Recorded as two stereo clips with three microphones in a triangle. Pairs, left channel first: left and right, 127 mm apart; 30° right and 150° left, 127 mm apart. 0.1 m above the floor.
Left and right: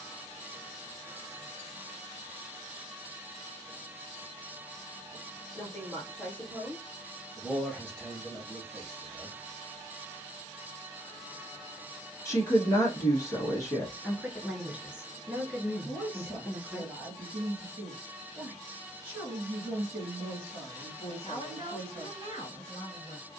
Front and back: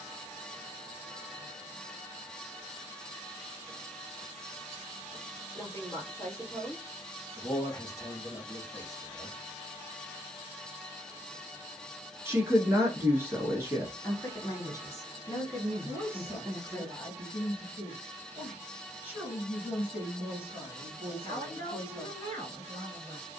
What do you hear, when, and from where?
5.5 s a woman speaking: 25° left, 1.5 m
7.4 s a man speaking: 10° left, 1.3 m
12.2 s a woman speaking: 110° left, 1.4 m
14.0 s a woman speaking: 20° right, 1.2 m
15.8 s a woman speaking: 145° right, 1.6 m
21.1 s a woman speaking: 75° right, 1.8 m